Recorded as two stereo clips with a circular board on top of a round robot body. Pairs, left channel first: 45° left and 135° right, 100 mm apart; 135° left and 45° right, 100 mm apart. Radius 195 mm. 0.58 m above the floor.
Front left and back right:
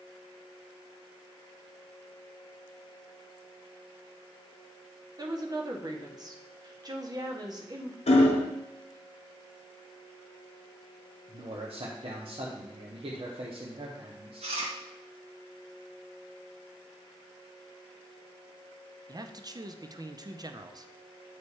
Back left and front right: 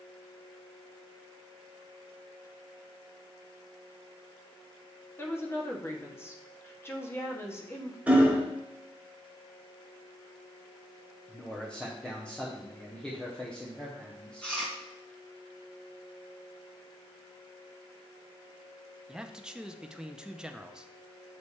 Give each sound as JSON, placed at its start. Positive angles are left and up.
{"t": 5.2, "sound": "a woman speaking", "azimuth_deg": -165, "distance_m": 1.5}
{"t": 8.1, "sound": "hammering", "azimuth_deg": 30, "distance_m": 0.8}
{"t": 11.3, "sound": "a man speaking", "azimuth_deg": -145, "distance_m": 1.2}
{"t": 14.4, "sound": "chewing", "azimuth_deg": -145, "distance_m": 1.6}
{"t": 19.1, "sound": "a man speaking", "azimuth_deg": -125, "distance_m": 0.8}